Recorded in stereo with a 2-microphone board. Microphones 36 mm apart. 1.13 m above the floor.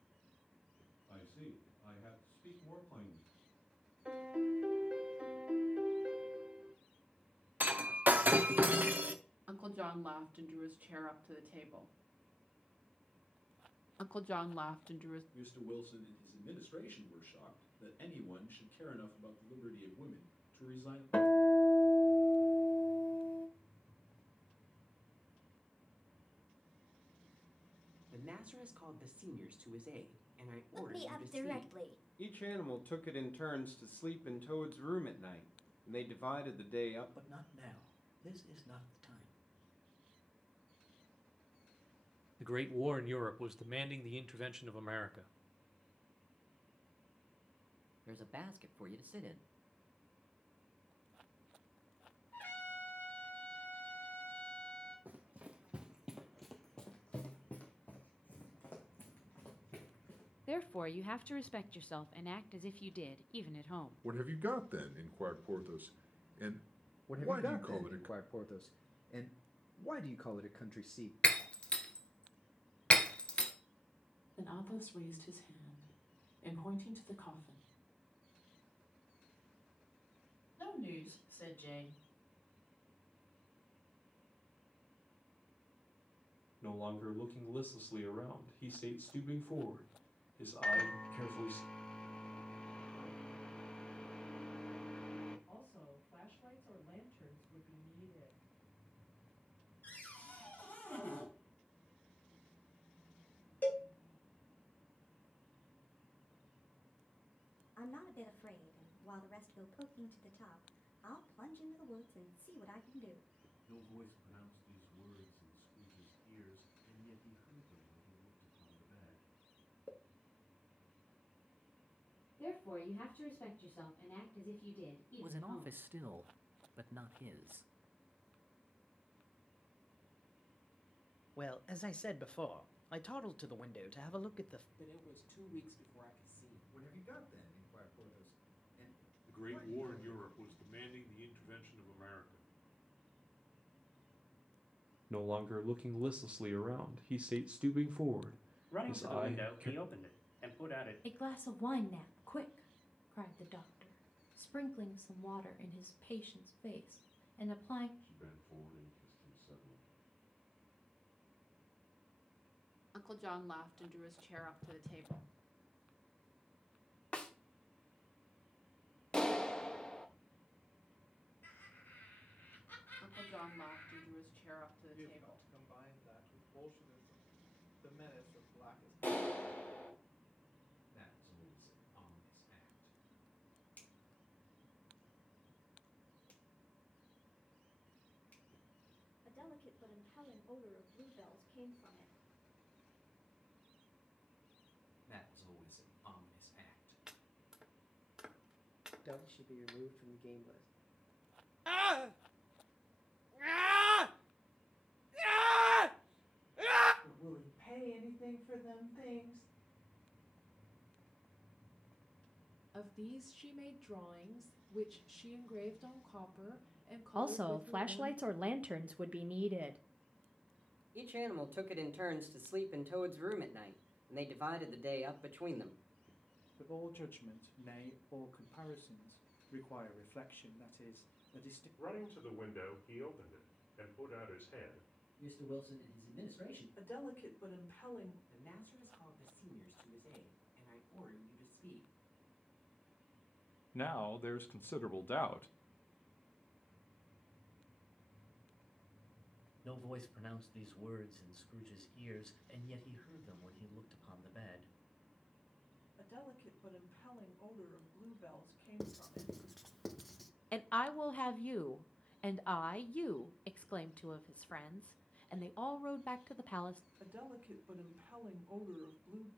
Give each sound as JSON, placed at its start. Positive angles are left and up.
{"t": 1.1, "sound": "a man speaking", "side_deg": 85, "distance_m": 6.5}
{"t": 4.0, "sound": "a piano", "side_deg": -30, "distance_m": 1.2}
{"t": 7.6, "sound": "breaking glass", "side_deg": -60, "distance_m": 0.9}
{"t": 9.5, "sound": "a woman speaking", "side_deg": -50, "distance_m": 1.7}
{"t": 14.0, "sound": "a woman speaking", "side_deg": 35, "distance_m": 0.7}
{"t": 15.3, "sound": "a man speaking", "side_deg": 75, "distance_m": 3.5}
{"t": 21.1, "sound": "a guitar", "side_deg": 50, "distance_m": 1.4}
{"t": 28.1, "sound": "a woman speaking", "side_deg": -40, "distance_m": 2.0}
{"t": 30.8, "sound": "a woman speaking", "side_deg": 5, "distance_m": 1.4}
{"t": 32.2, "sound": "a man speaking", "side_deg": 50, "distance_m": 1.1}
{"t": 37.1, "sound": "a man speaking", "side_deg": -10, "distance_m": 2.0}
{"t": 42.4, "sound": "a man speaking", "side_deg": -15, "distance_m": 0.9}
{"t": 48.1, "sound": "a man speaking", "side_deg": -50, "distance_m": 1.0}
{"t": 52.3, "sound": "a trumpet", "side_deg": 85, "distance_m": 4.5}
{"t": 55.0, "sound": "running footsteps", "side_deg": -50, "distance_m": 1.9}
{"t": 60.5, "sound": "a woman speaking", "side_deg": 35, "distance_m": 0.5}
{"t": 64.0, "sound": "a man speaking", "side_deg": -60, "distance_m": 1.0}
{"t": 67.1, "sound": "a man speaking", "side_deg": 30, "distance_m": 0.8}
{"t": 71.2, "sound": "breaking glass", "side_deg": 35, "distance_m": 1.7}
{"t": 74.4, "sound": "a woman speaking", "side_deg": 80, "distance_m": 3.5}
{"t": 80.6, "sound": "a woman speaking", "side_deg": 80, "distance_m": 7.5}
{"t": 86.6, "sound": "a man speaking", "side_deg": 75, "distance_m": 3.5}
{"t": 90.6, "sound": "a microwave", "side_deg": 25, "distance_m": 1.2}
{"t": 95.5, "sound": "a woman speaking", "side_deg": 80, "distance_m": 6.5}
{"t": 99.8, "sound": "a cupboard door", "side_deg": 60, "distance_m": 5.0}
{"t": 103.6, "sound": "a cowbell", "side_deg": 55, "distance_m": 1.9}
{"t": 107.8, "sound": "a woman speaking", "side_deg": 75, "distance_m": 2.5}
{"t": 113.7, "sound": "a man speaking", "side_deg": 85, "distance_m": 8.0}
{"t": 119.9, "sound": "a pop", "side_deg": 50, "distance_m": 0.9}
{"t": 122.4, "sound": "a woman speaking", "side_deg": 80, "distance_m": 6.0}
{"t": 125.2, "sound": "a man speaking", "side_deg": -70, "distance_m": 0.7}
{"t": 131.4, "sound": "a man speaking", "side_deg": 30, "distance_m": 0.6}
{"t": 134.8, "sound": "a woman speaking", "side_deg": 75, "distance_m": 2.5}
{"t": 136.7, "sound": "a man speaking", "side_deg": 60, "distance_m": 3.0}
{"t": 139.3, "sound": "a man speaking", "side_deg": 60, "distance_m": 2.0}
{"t": 145.1, "sound": "a man speaking", "side_deg": -35, "distance_m": 0.7}
{"t": 148.7, "sound": "a man speaking", "side_deg": 65, "distance_m": 2.0}
{"t": 151.0, "sound": "a woman speaking", "side_deg": 70, "distance_m": 1.7}
{"t": 158.0, "sound": "a man speaking", "side_deg": 75, "distance_m": 6.0}
{"t": 162.9, "sound": "a woman speaking", "side_deg": 5, "distance_m": 1.3}
{"t": 164.4, "sound": "knocking", "side_deg": -55, "distance_m": 0.7}
{"t": 167.1, "sound": "a snare drum", "side_deg": 40, "distance_m": 1.6}
{"t": 169.1, "sound": "a clap", "side_deg": 25, "distance_m": 1.1}
{"t": 171.4, "sound": "laughter", "side_deg": 80, "distance_m": 4.5}
{"t": 173.0, "sound": "a woman speaking", "side_deg": 50, "distance_m": 3.0}
{"t": 174.9, "sound": "a woman speaking", "side_deg": 65, "distance_m": 3.5}
{"t": 179.0, "sound": "a clap", "side_deg": 75, "distance_m": 2.5}
{"t": 180.9, "sound": "a man speaking", "side_deg": 85, "distance_m": 6.5}
{"t": 183.8, "sound": "a finger snap", "side_deg": 50, "distance_m": 3.0}
{"t": 189.2, "sound": "a woman speaking", "side_deg": 55, "distance_m": 2.5}
{"t": 195.1, "sound": "a man speaking", "side_deg": 80, "distance_m": 3.5}
{"t": 197.1, "sound": "chopping", "side_deg": -20, "distance_m": 1.4}
{"t": 199.1, "sound": "a man speaking", "side_deg": 35, "distance_m": 1.1}
{"t": 201.7, "sound": "a scream", "side_deg": -25, "distance_m": 0.5}
{"t": 207.0, "sound": "a woman speaking", "side_deg": 85, "distance_m": 3.5}
{"t": 212.7, "sound": "a woman speaking", "side_deg": 0, "distance_m": 2.0}
{"t": 217.2, "sound": "a woman speaking", "side_deg": -40, "distance_m": 0.8}
{"t": 220.9, "sound": "a man speaking", "side_deg": -80, "distance_m": 1.5}
{"t": 226.6, "sound": "a man speaking", "side_deg": 90, "distance_m": 1.4}
{"t": 231.8, "sound": "a man speaking", "side_deg": 80, "distance_m": 4.0}
{"t": 235.2, "sound": "a man speaking", "side_deg": 80, "distance_m": 7.0}
{"t": 236.8, "sound": "a woman speaking", "side_deg": 80, "distance_m": 4.5}
{"t": 238.3, "sound": "a woman speaking", "side_deg": 75, "distance_m": 6.5}
{"t": 243.7, "sound": "a man speaking", "side_deg": 75, "distance_m": 0.9}
{"t": 249.6, "sound": "a man speaking", "side_deg": 20, "distance_m": 1.5}
{"t": 256.0, "sound": "a woman speaking", "side_deg": 80, "distance_m": 3.0}
{"t": 258.8, "sound": "writing", "side_deg": 0, "distance_m": 0.8}
{"t": 260.5, "sound": "a woman speaking", "side_deg": 40, "distance_m": 0.7}
{"t": 267.0, "sound": "a woman speaking", "side_deg": -55, "distance_m": 1.7}